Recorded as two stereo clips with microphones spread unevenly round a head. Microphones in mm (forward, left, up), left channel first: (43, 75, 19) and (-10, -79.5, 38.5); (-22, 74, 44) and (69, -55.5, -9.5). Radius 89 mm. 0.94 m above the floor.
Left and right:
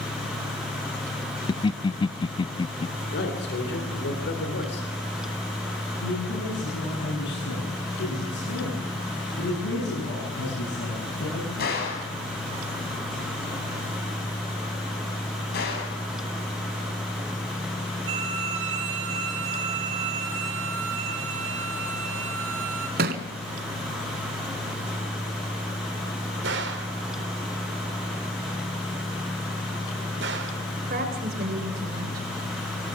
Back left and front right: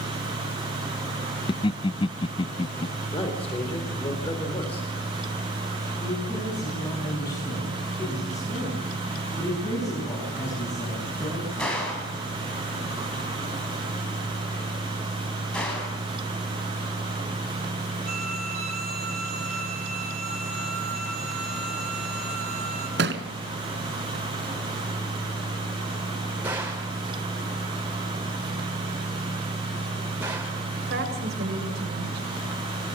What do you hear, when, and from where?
1.5 s laughter: 55° left, 0.5 m
3.1 s a man speaking: 65° left, 4 m
6.0 s a man speaking: 55° left, 7.5 m
11.6 s a gunshot: 40° left, 7 m
18.1 s a violin: 95° right, 3 m
23.0 s a thud: 90° right, 1.6 m
26.4 s a gunshot: 130° right, 3 m
30.9 s a woman speaking: 75° right, 3.5 m